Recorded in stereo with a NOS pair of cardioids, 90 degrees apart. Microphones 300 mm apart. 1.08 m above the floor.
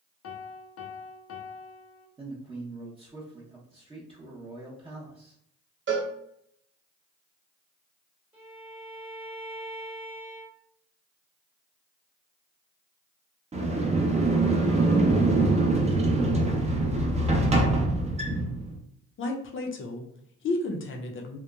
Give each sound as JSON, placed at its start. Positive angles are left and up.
{"t": 0.2, "sound": "a piano", "azimuth_deg": 55, "distance_m": 0.5}
{"t": 2.2, "sound": "a man speaking", "azimuth_deg": -20, "distance_m": 0.8}
{"t": 5.9, "sound": "a cowbell", "azimuth_deg": -40, "distance_m": 0.9}
{"t": 8.3, "sound": "a violin", "azimuth_deg": -20, "distance_m": 1.0}
{"t": 13.5, "sound": "a sliding door", "azimuth_deg": -20, "distance_m": 0.6}
{"t": 19.2, "sound": "a woman speaking", "azimuth_deg": 45, "distance_m": 0.6}